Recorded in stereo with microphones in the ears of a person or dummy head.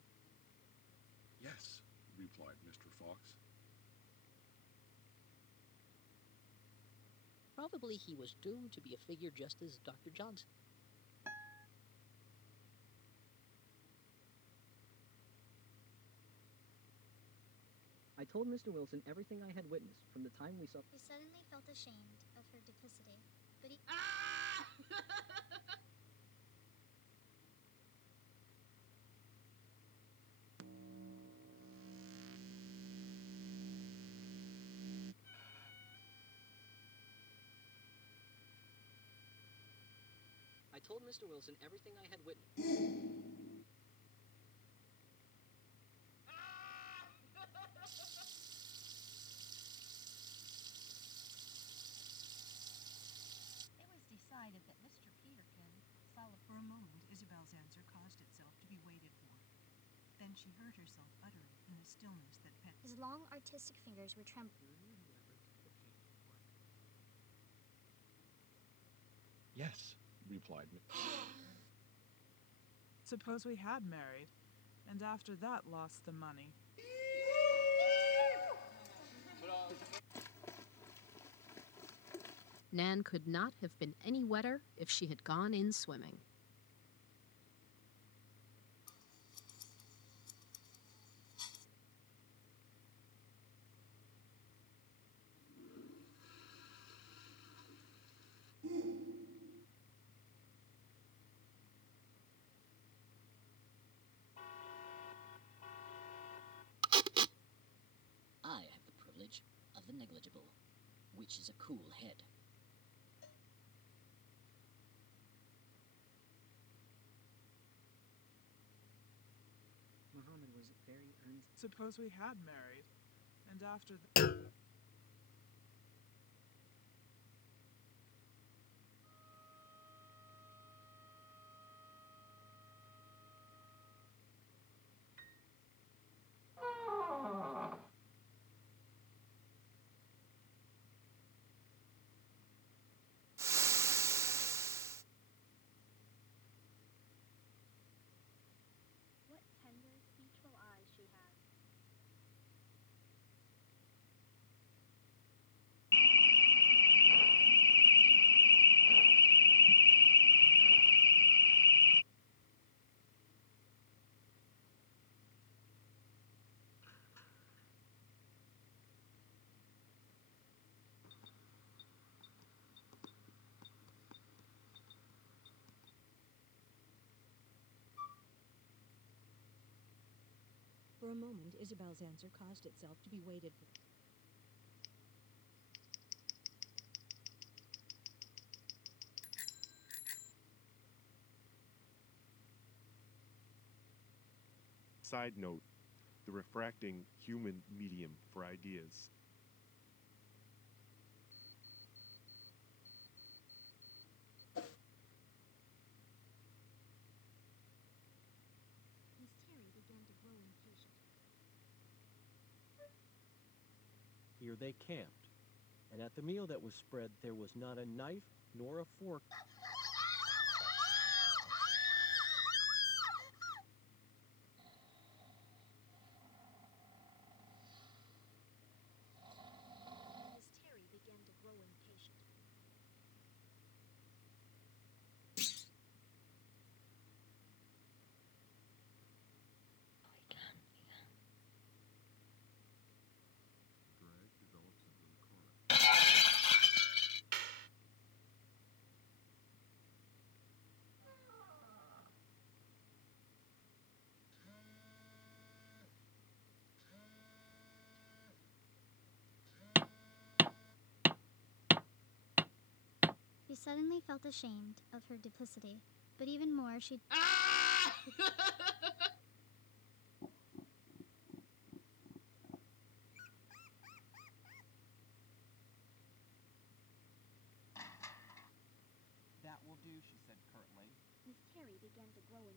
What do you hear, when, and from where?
1.4 s a man speaking: 70° left (ahead or behind)
7.6 s a man speaking: 25° left (ahead or behind)
11.3 s a guitar: 5° right (ahead or behind)
18.2 s a man speaking: 50° right (ahead or behind)
20.9 s a woman speaking: 65° left (ahead or behind)
23.9 s laughter: 60° right (ahead or behind)
30.6 s a microwave: 65° right (ahead or behind)
35.2 s a violin: 20° left (ahead or behind)
40.7 s a man speaking: 10° right (ahead or behind)
42.6 s a shout: 55° left (ahead or behind)
46.3 s laughter: 60° left (ahead or behind)
47.9 s a running tap: 30° right (ahead or behind)
53.8 s a woman speaking: 35° left (ahead or behind)
56.5 s a woman speaking: 85° left
62.8 s a woman speaking: 20° right (ahead or behind)
64.6 s a man speaking: 10° left (ahead or behind)
69.5 s a man speaking: 30° right (ahead or behind)
70.9 s a gasp: 55° right (ahead or behind)
73.1 s a woman speaking: 85° left
76.8 s a shout: 60° left (ahead or behind)
80.1 s a rattle: 15° left (ahead or behind)
82.7 s a woman speaking: 80° left
88.9 s scissors: 25° left (ahead or behind)
95.4 s a toilet flushing: 75° left (ahead or behind)
98.6 s a shout: 60° right (ahead or behind)
104.4 s a buzzer: 50° left (ahead or behind)
106.8 s tape being pulled: 35° right (ahead or behind)
108.4 s a man speaking: 40° right (ahead or behind)
113.2 s a cowbell: 85° left
120.1 s a man speaking: 80° right
121.6 s a woman speaking: 80° left
124.2 s a clunk: 45° left (ahead or behind)
129.0 s a violin: 5° right (ahead or behind)
135.2 s a piano: 45° right (ahead or behind)
136.6 s a squeak: centre (ahead or behind)
143.4 s frying: 20° right (ahead or behind)
149.3 s a woman speaking: 15° left (ahead or behind)
155.9 s an alarm: 25° left (ahead or behind)
166.8 s crushing: 20° left (ahead or behind)
171.0 s keys jangling: 85° left
178.0 s a flute: 85° left
181.0 s a woman speaking: 35° right (ahead or behind)
183.8 s scissors: 80° left
189.2 s a bicycle bell: 75° left (ahead or behind)
195.0 s a man speaking: 10° left (ahead or behind)
201.3 s an alarm clock: 20° left (ahead or behind)
204.6 s a whoosh: 70° left (ahead or behind)
209.2 s a woman speaking: 70° left (ahead or behind)
212.8 s a flute: 20° left (ahead or behind)
214.4 s a man speaking: 10° left (ahead or behind)
219.3 s a scream: 20° left (ahead or behind)
224.6 s snoring: 20° right (ahead or behind)
230.3 s a woman speaking: 85° left
235.4 s a clunk: 60° left (ahead or behind)
240.0 s whispering: 30° left (ahead or behind)
243.9 s a man speaking: 85° left
245.7 s breaking glass: 45° left (ahead or behind)
247.3 s a clap: 50° right (ahead or behind)
251.0 s a squeak: 70° right (ahead or behind)
254.3 s a phone buzzing: centre (ahead or behind)
259.8 s hammering: 5° right (ahead or behind)
263.5 s a woman speaking: 85° left
267.1 s laughter: 45° left (ahead or behind)
270.2 s tapping: 45° left (ahead or behind)
273.1 s a squeak: 50° left (ahead or behind)
277.8 s crushing: 20° left (ahead or behind)
279.4 s a woman speaking: 15° left (ahead or behind)
281.2 s a woman speaking: centre (ahead or behind)